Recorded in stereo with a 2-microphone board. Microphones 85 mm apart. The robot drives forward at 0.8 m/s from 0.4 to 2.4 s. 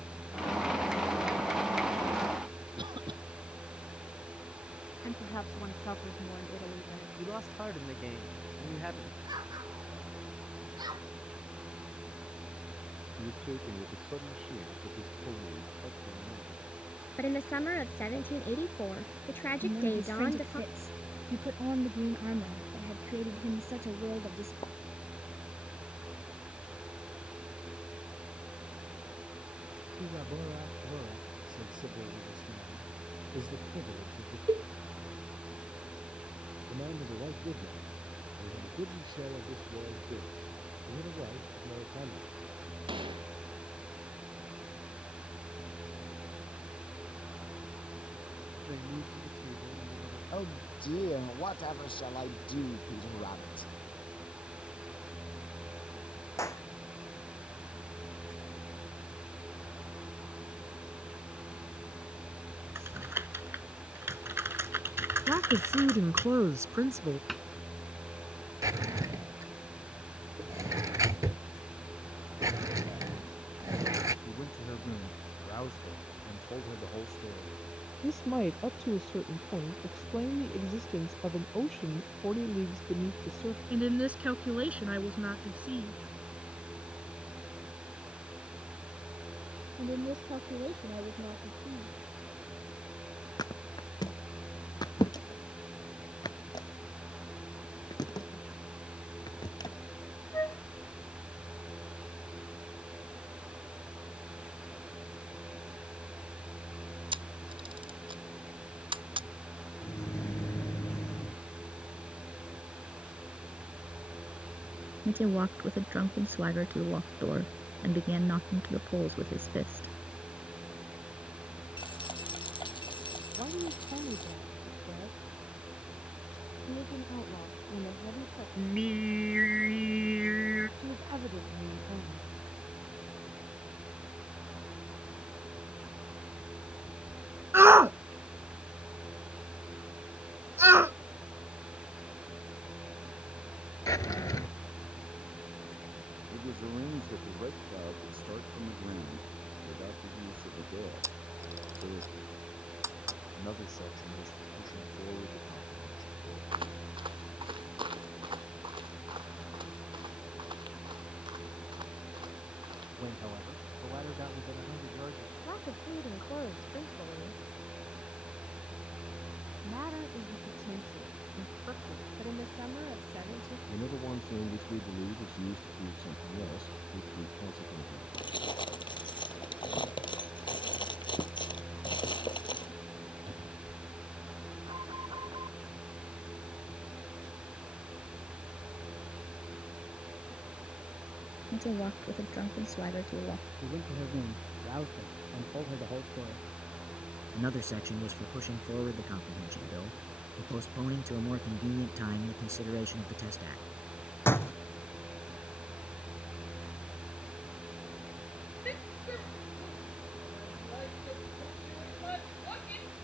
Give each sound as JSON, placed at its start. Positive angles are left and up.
{"t": 2.8, "sound": "a cough", "side_deg": -65}
{"t": 5.0, "sound": "a woman speaking", "side_deg": 35}
{"t": 7.2, "sound": "a man speaking", "side_deg": -5}
{"t": 9.2, "sound": "an explosion", "side_deg": -50}
{"t": 13.2, "sound": "a man speaking", "side_deg": -10}
{"t": 17.2, "sound": "a woman speaking", "side_deg": 25}
{"t": 19.6, "sound": "a woman speaking", "side_deg": -35}
{"t": 24.6, "sound": "a splash", "side_deg": 75}
{"t": 29.9, "sound": "a man speaking", "side_deg": -60}
{"t": 34.5, "sound": "a cowbell", "side_deg": -65}
{"t": 36.7, "sound": "a man speaking", "side_deg": -55}
{"t": 42.9, "sound": "a gunshot", "side_deg": -70}
{"t": 48.7, "sound": "a man speaking", "side_deg": -45}
{"t": 50.3, "sound": "a man speaking", "side_deg": 75}
{"t": 56.4, "sound": "a clap", "side_deg": 35}
{"t": 62.8, "sound": "typing on a keyboard", "side_deg": -30}
{"t": 65.3, "sound": "a woman speaking", "side_deg": -35}
{"t": 67.3, "sound": "a cupboard door", "side_deg": 0}
{"t": 68.6, "sound": "a drawer", "side_deg": -45}
{"t": 74.2, "sound": "a man speaking", "side_deg": 45}
{"t": 78.0, "sound": "a woman speaking", "side_deg": 5}
{"t": 83.7, "sound": "a woman speaking", "side_deg": -15}
{"t": 89.8, "sound": "a woman speaking", "side_deg": -60}
{"t": 93.4, "sound": "a thud", "side_deg": 50}
{"t": 100.3, "sound": "a flute", "side_deg": 35}
{"t": 107.1, "sound": "a camera shutter", "side_deg": -75}
{"t": 109.8, "sound": "a microwave", "side_deg": 35}
{"t": 115.0, "sound": "a woman speaking", "side_deg": -25}
{"t": 121.8, "sound": "keys jangling", "side_deg": 65}
{"t": 123.3, "sound": "a woman speaking", "side_deg": -80}
{"t": 126.7, "sound": "a woman speaking", "side_deg": 60}
{"t": 128.6, "sound": "singing", "side_deg": -10}
{"t": 130.8, "sound": "a woman speaking", "side_deg": -60}
{"t": 137.5, "sound": "a shout", "side_deg": -30}
{"t": 143.9, "sound": "a drawer", "side_deg": 45}
{"t": 146.3, "sound": "a man speaking", "side_deg": -80}
{"t": 151.0, "sound": "a camera shutter", "side_deg": -35}
{"t": 153.3, "sound": "a man speaking", "side_deg": 50}
{"t": 156.5, "sound": "footsteps", "side_deg": -75}
{"t": 163.0, "sound": "a man speaking", "side_deg": -50}
{"t": 165.4, "sound": "a woman speaking", "side_deg": 40}
{"t": 169.6, "sound": "a woman speaking", "side_deg": -30}
{"t": 172.2, "sound": "a woman speaking", "side_deg": -45}
{"t": 173.7, "sound": "a man speaking", "side_deg": 50}
{"t": 178.1, "sound": "keys jangling", "side_deg": 65}
{"t": 183.3, "sound": "a cupboard door", "side_deg": -80}
{"t": 184.6, "sound": "an alarm", "side_deg": -70}
{"t": 191.5, "sound": "a woman speaking", "side_deg": 45}
{"t": 193.6, "sound": "a man speaking", "side_deg": -45}
{"t": 197.3, "sound": "a man speaking", "side_deg": -35}
{"t": 204.3, "sound": "a door slam", "side_deg": 25}
{"t": 208.7, "sound": "a woman speaking", "side_deg": 15}